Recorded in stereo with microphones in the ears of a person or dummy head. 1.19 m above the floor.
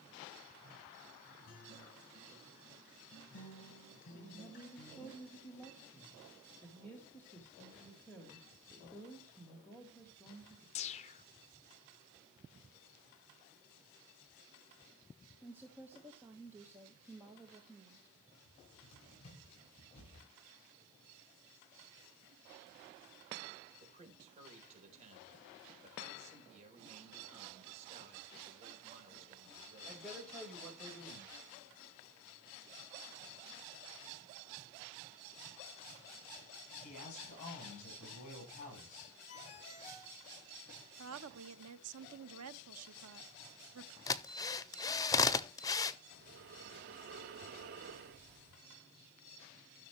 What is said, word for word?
When Sir Percival saw him do so, he marveled with him. The prince hurried to the town, but old Cynthia remained behind, disguised with the white monostone. I'd better tell you what they're doing. He asked alms at the royal palace. Probably it meant something dreadful, she thought.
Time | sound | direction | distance
1.5 | a guitar | 50° left (ahead or behind) | 3.5 m
4.1 | a woman speaking | 10° left (ahead or behind) | 2 m
10.8 | a whoosh | 30° left (ahead or behind) | 0.7 m
15.4 | a woman speaking | 15° right (ahead or behind) | 1.3 m
18.4 | a cupboard door | 35° left (ahead or behind) | 9.5 m
23.8 | a man speaking | 35° right (ahead or behind) | 4 m
29.9 | a man speaking | 5° left (ahead or behind) | 5 m
36.8 | a man speaking | 40° left (ahead or behind) | 9 m
39.3 | a ringtone | 35° left (ahead or behind) | 6 m
41.0 | a woman speaking | 80° right | 1.1 m
44.1 | a drill | 10° left (ahead or behind) | 0.6 m
46.1 | breathing | 40° right (ahead or behind) | 0.6 m